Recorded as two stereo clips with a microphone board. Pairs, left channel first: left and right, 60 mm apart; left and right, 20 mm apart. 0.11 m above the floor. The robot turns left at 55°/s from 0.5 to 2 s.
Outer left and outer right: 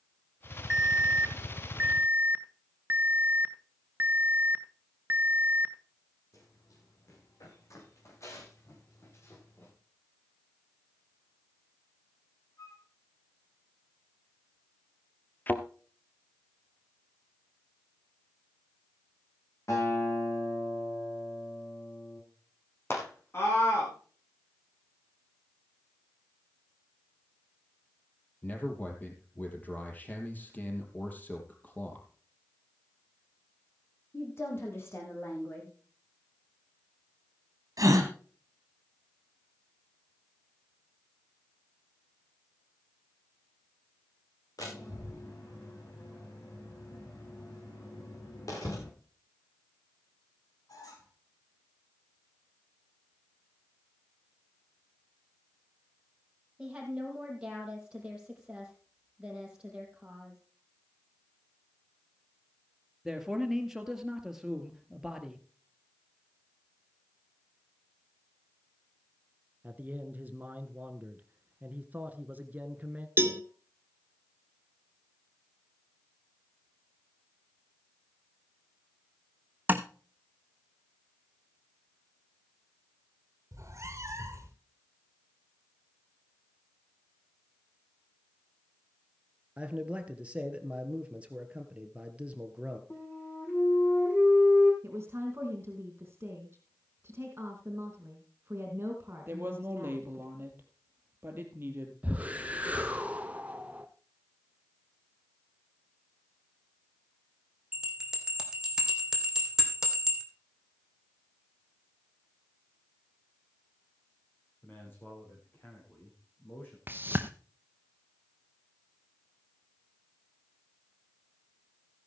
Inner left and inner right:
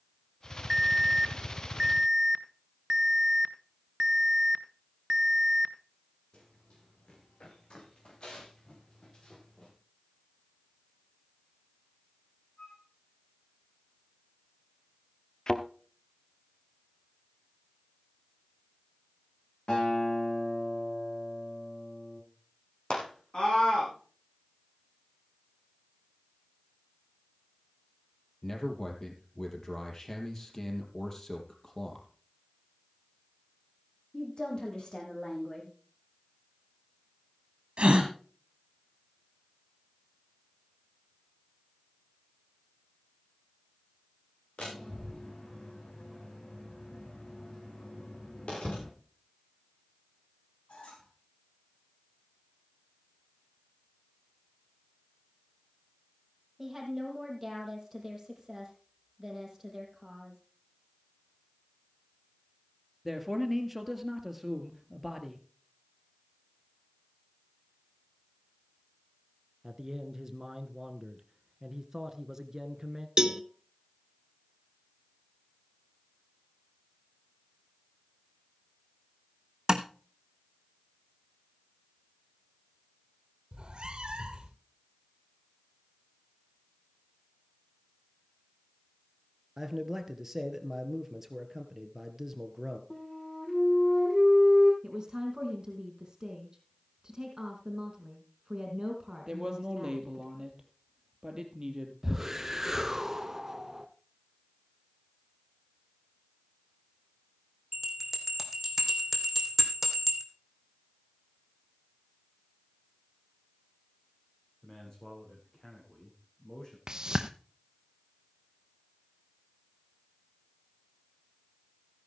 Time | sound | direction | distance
0.7 | an alarm | 25° right | 1.3 m
6.3 | running footsteps | 65° left (ahead or behind) | 7.5 m
12.6 | a flute | 65° left (ahead or behind) | 9.5 m
15.5 | a thud | 35° left (ahead or behind) | 0.9 m
19.7 | a guitar | 55° left (ahead or behind) | 7.5 m
22.9 | a scream | 45° left (ahead or behind) | 7.5 m
28.4 | a man speaking | 30° left (ahead or behind) | 3.5 m
34.1 | a woman speaking | 45° left (ahead or behind) | 6 m
37.8 | a gasp | 70° right (ahead or behind) | 2 m
44.6 | a door slam | 75° left (ahead or behind) | 7 m
50.7 | a squeak | 85° left | 5 m
56.6 | a woman speaking | 15° right (ahead or behind) | 4.5 m
63.0 | a man speaking | 5° right (ahead or behind) | 1.9 m
69.6 | a man speaking | 25° right (ahead or behind) | 1.2 m
73.2 | a cowbell | 40° right (ahead or behind) | 0.8 m
79.7 | tapping | 35° right (ahead or behind) | 1.1 m
83.5 | a cat meowing | 55° right (ahead or behind) | 1.5 m
89.6 | a man speaking | 20° right (ahead or behind) | 1.8 m
92.9 | a flute | 40° left (ahead or behind) | 4.5 m
94.8 | a woman speaking | 40° right (ahead or behind) | 5 m
99.3 | a woman speaking | 40° right (ahead or behind) | 2.5 m
102.0 | a whoosh | 20° right (ahead or behind) | 1.1 m
107.7 | a bell | 10° right (ahead or behind) | 2.0 m
114.6 | a man speaking | 35° left (ahead or behind) | 6.5 m
116.9 | a whoosh | 35° right (ahead or behind) | 0.9 m